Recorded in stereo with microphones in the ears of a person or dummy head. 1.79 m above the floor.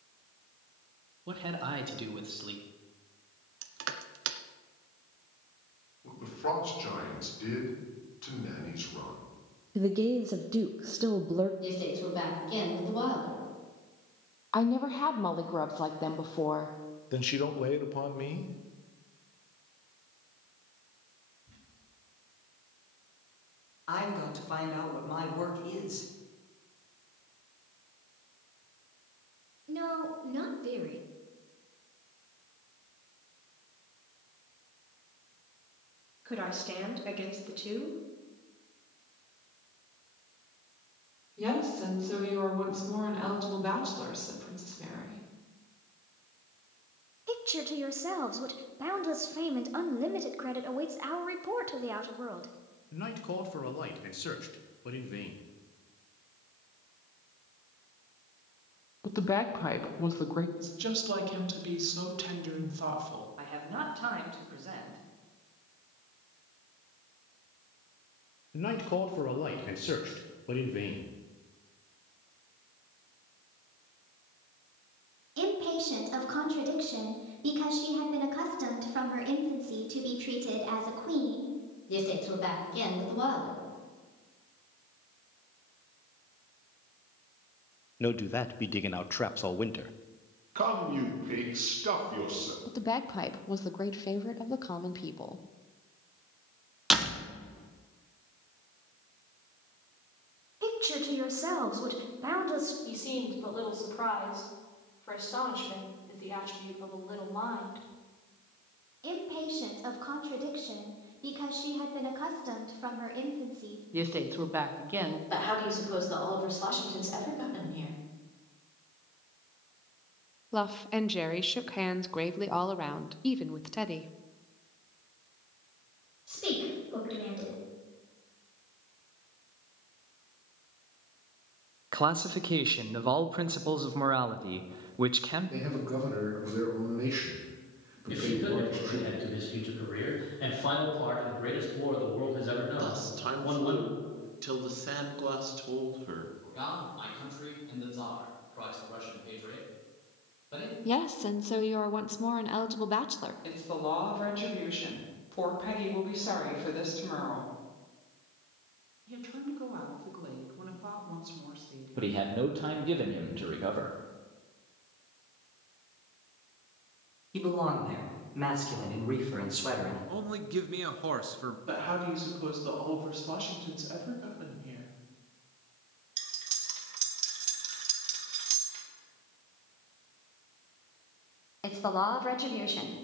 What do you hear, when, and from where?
1.3 s a man speaking: 30° right (ahead or behind), 1.0 m
3.6 s crushing: 80° right, 0.9 m
6.0 s a man speaking: 80° left, 5.5 m
9.8 s a woman speaking: 20° right (ahead or behind), 0.6 m
11.6 s a woman speaking: 25° left (ahead or behind), 7 m
14.5 s a woman speaking: 20° left (ahead or behind), 0.7 m
17.1 s a man speaking: 50° left (ahead or behind), 0.7 m
21.5 s a squeak: 45° right (ahead or behind), 2.5 m
23.9 s a man speaking: 80° left, 3.5 m
29.7 s a woman speaking: 65° right (ahead or behind), 1.8 m
36.2 s a woman speaking: 10° right (ahead or behind), 2 m
41.4 s a woman speaking: centre (ahead or behind), 6 m
47.3 s a woman speaking: 15° right (ahead or behind), 1.2 m
52.9 s a man speaking: 65° left (ahead or behind), 1.5 m
59.0 s a woman speaking: 25° left (ahead or behind), 1.0 m
60.6 s a woman speaking: 70° right (ahead or behind), 2.5 m
63.4 s a man speaking: 40° right (ahead or behind), 2.5 m
68.5 s a man speaking: 50° left (ahead or behind), 0.8 m
75.4 s a woman speaking: 70° right (ahead or behind), 1.8 m
81.9 s a woman speaking: 75° left (ahead or behind), 3.5 m
88.0 s a man speaking: 10° left (ahead or behind), 0.6 m
90.5 s a man speaking: 45° right (ahead or behind), 2.5 m
92.7 s a woman speaking: 20° left (ahead or behind), 0.8 m
96.9 s a door slam: centre (ahead or behind), 1.0 m
100.6 s a woman speaking: 20° right (ahead or behind), 1.8 m
102.8 s a woman speaking: 25° left (ahead or behind), 5.5 m
109.0 s a woman speaking: 20° right (ahead or behind), 2 m
113.9 s a woman speaking: 10° right (ahead or behind), 1.1 m
115.3 s a woman speaking: 10° left (ahead or behind), 5.5 m
120.5 s a woman speaking: centre (ahead or behind), 0.6 m
126.3 s a woman speaking: centre (ahead or behind), 7.5 m
131.9 s a man speaking: 25° right (ahead or behind), 0.6 m
135.5 s a man speaking: 20° right (ahead or behind), 2.5 m
138.1 s a man speaking: 85° left, 4 m
142.8 s a woman speaking: 60° right (ahead or behind), 1.4 m
146.4 s a man speaking: 30° left (ahead or behind), 6 m
150.8 s a woman speaking: 35° left (ahead or behind), 0.8 m
153.4 s a woman speaking: 35° left (ahead or behind), 3.5 m
159.1 s a woman speaking: 60° right (ahead or behind), 2.5 m
162.0 s a man speaking: 35° right (ahead or behind), 0.7 m
167.3 s a man speaking: centre (ahead or behind), 3 m
170.1 s a man speaking: 75° right (ahead or behind), 0.8 m
171.7 s a woman speaking: 40° right (ahead or behind), 3 m
176.2 s cutlery clinking: 40° right (ahead or behind), 1.2 m
181.6 s a woman speaking: 25° left (ahead or behind), 1.8 m